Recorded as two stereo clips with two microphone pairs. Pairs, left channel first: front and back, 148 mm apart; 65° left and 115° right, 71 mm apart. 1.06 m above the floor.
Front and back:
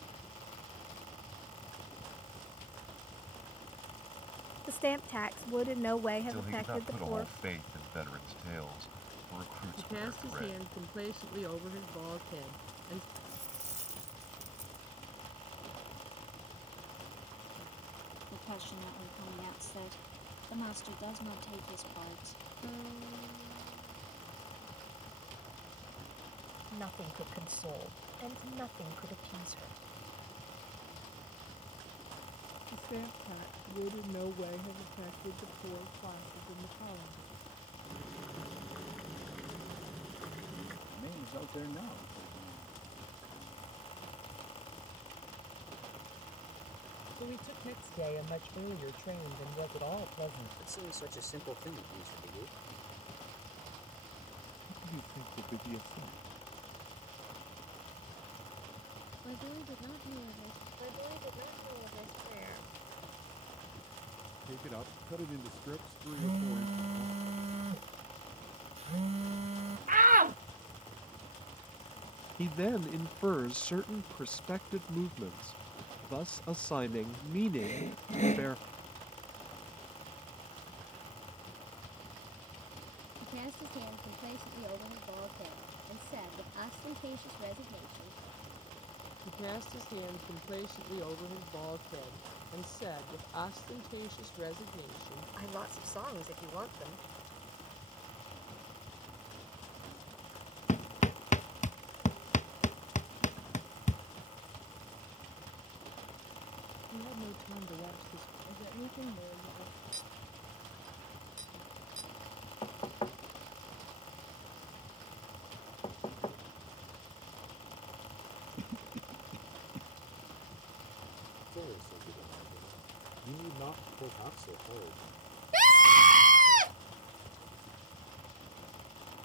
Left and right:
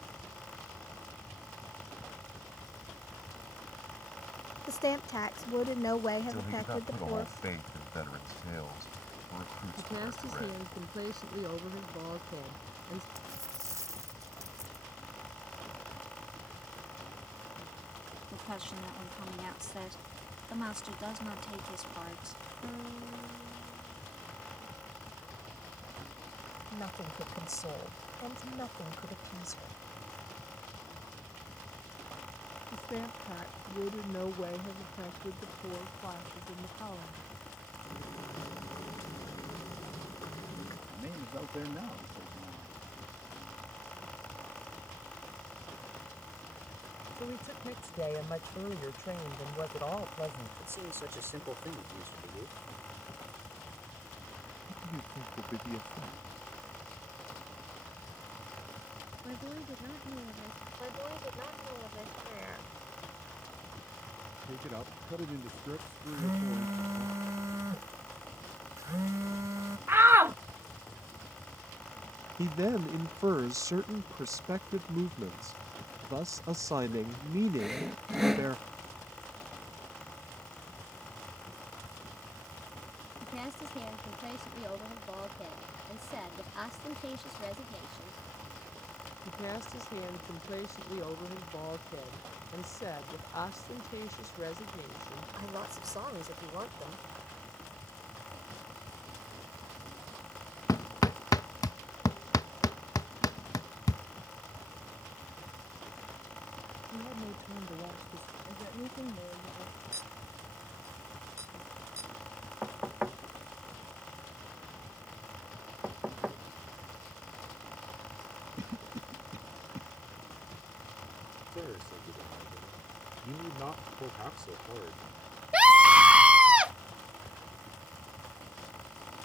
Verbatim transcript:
The stamp tax would in no way have so affected the poor. Faith in veterans' tales or recruits. He cast his hand complacently over his bald head and. The questioner on coming out said, "The master does not take his part." Nothing could console, and nothing could appease her. The stamp tax would in no way have affected the poor classes in the colony. The man is out there now. So we took next day a much earlier train than was at all pleasant. It seems such a simple thing it used to be. What do you think will be the effect? My boy did not know of this. My boy did not know of this prayer. Take it up, cut it into strips, three or four inches. Ow! He then infers certain prospective movements, thus assigning meaning to their. He cast his hand complacently over his bald head and said with ostentatious resignation. He cast his hand complacently over his bald head and said with ostentatious resignation, "I have lots of songs if you want them." We had no time to watch this. Is there anything more you want? You need not pull half so hard.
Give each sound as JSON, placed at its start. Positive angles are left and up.
{"t": 4.7, "sound": "a woman speaking", "azimuth_deg": 80}
{"t": 6.3, "sound": "a man speaking", "azimuth_deg": 100}
{"t": 9.8, "sound": "a woman speaking", "azimuth_deg": -95}
{"t": 13.2, "sound": "a dropped coin", "azimuth_deg": -145}
{"t": 18.3, "sound": "a woman speaking", "azimuth_deg": -40}
{"t": 22.6, "sound": "a piano", "azimuth_deg": -65}
{"t": 26.7, "sound": "a woman speaking", "azimuth_deg": 100}
{"t": 32.7, "sound": "a woman speaking", "azimuth_deg": 5}
{"t": 37.9, "sound": "boiling", "azimuth_deg": 90}
{"t": 40.9, "sound": "a man speaking", "azimuth_deg": -60}
{"t": 47.1, "sound": "a woman speaking", "azimuth_deg": 15}
{"t": 50.6, "sound": "a man speaking", "azimuth_deg": -65}
{"t": 54.7, "sound": "a man speaking", "azimuth_deg": 0}
{"t": 59.2, "sound": "a woman speaking", "azimuth_deg": -60}
{"t": 60.8, "sound": "a woman speaking", "azimuth_deg": 175}
{"t": 64.5, "sound": "a man speaking", "azimuth_deg": -90}
{"t": 66.1, "sound": "a phone buzzing", "azimuth_deg": -145}
{"t": 69.9, "sound": "a shout", "azimuth_deg": -165}
{"t": 72.4, "sound": "a man speaking", "azimuth_deg": -80}
{"t": 77.6, "sound": "sawing", "azimuth_deg": -30}
{"t": 83.2, "sound": "a woman speaking", "azimuth_deg": 155}
{"t": 89.2, "sound": "a woman speaking", "azimuth_deg": 55}
{"t": 95.4, "sound": "a woman speaking", "azimuth_deg": -95}
{"t": 100.7, "sound": "hammering", "azimuth_deg": 30}
{"t": 106.9, "sound": "a woman speaking", "azimuth_deg": -60}
{"t": 108.4, "sound": "a woman speaking", "azimuth_deg": 20}
{"t": 109.9, "sound": "a clink", "azimuth_deg": -160}
{"t": 112.6, "sound": "knocking", "azimuth_deg": -50}
{"t": 118.6, "sound": "a cough", "azimuth_deg": -150}
{"t": 121.5, "sound": "a man speaking", "azimuth_deg": -40}
{"t": 125.5, "sound": "a scream", "azimuth_deg": 175}